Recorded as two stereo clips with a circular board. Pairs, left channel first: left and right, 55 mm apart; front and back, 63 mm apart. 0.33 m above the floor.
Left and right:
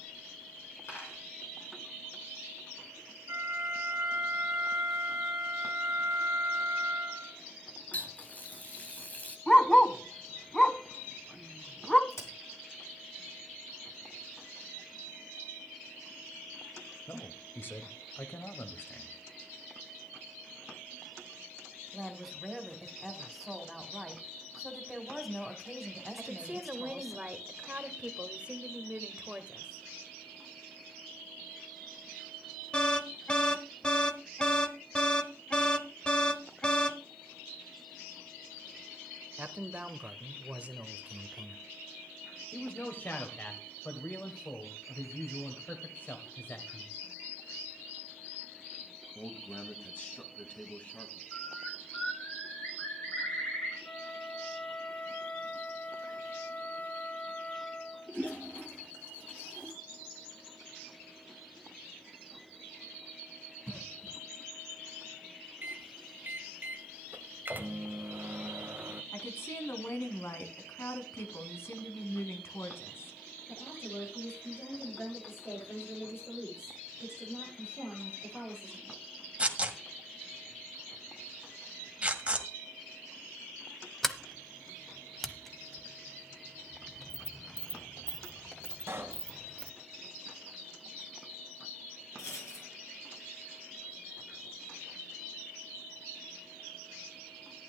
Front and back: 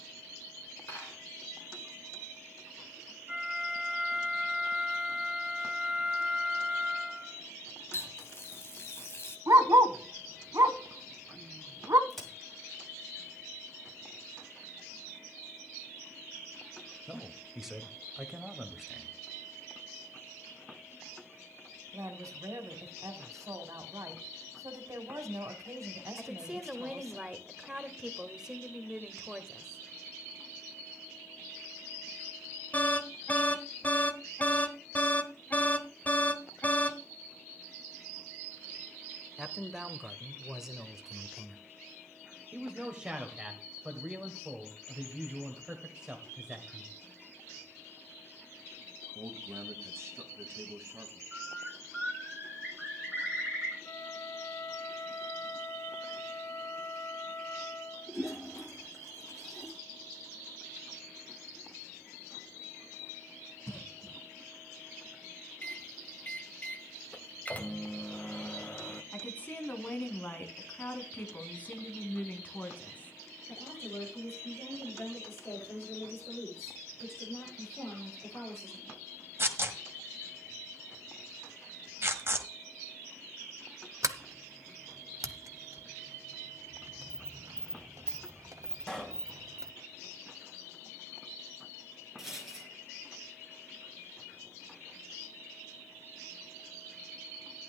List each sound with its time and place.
0.9 s a dropped coin: 55° left, 9 m
3.3 s a flute: 100° right, 2.5 m
7.9 s a running tap: 40° left, 1.3 m
9.5 s a dog barking: 165° left, 1.1 m
12.1 s a crack: 85° left, 4 m
17.1 s a man speaking: 95° left, 1.4 m
21.9 s a woman speaking: 175° right, 2.0 m
26.2 s a woman speaking: 115° right, 1.2 m
32.7 s an alarm: 35° left, 1.0 m
39.4 s a man speaking: 100° right, 0.9 m
42.5 s a man speaking: 110° left, 1.8 m
49.1 s a man speaking: 145° left, 2 m
51.3 s a bird: 100° left, 5 m
53.9 s a flute: 35° left, 0.5 m
58.1 s a toilet flushing: 25° left, 6.5 m
63.7 s a cough: 25° left, 1.6 m
65.6 s a microwave: 55° right, 1.1 m
69.1 s a woman speaking: 60° left, 2.5 m
73.5 s a woman speaking: 50° left, 8.5 m
79.4 s tearing paper: 145° right, 1.6 m
84.0 s a sliding door: 175° left, 0.9 m
88.9 s a pop: 80° right, 2.5 m
92.2 s a rattle: 95° left, 3.5 m